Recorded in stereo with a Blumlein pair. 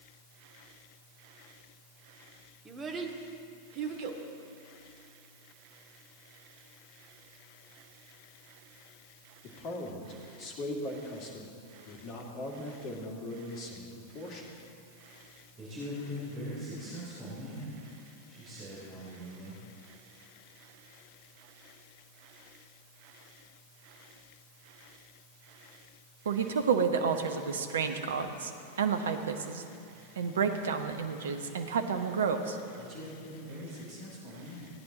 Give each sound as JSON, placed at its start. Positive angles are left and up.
{"t": 2.6, "sound": "a child speaking", "azimuth_deg": -15, "distance_m": 1.4}
{"t": 9.4, "sound": "a man speaking", "azimuth_deg": 35, "distance_m": 2.5}
{"t": 15.6, "sound": "a man speaking", "azimuth_deg": -30, "distance_m": 3.5}
{"t": 26.2, "sound": "a woman speaking", "azimuth_deg": -65, "distance_m": 0.9}
{"t": 32.8, "sound": "a man speaking", "azimuth_deg": -40, "distance_m": 5.0}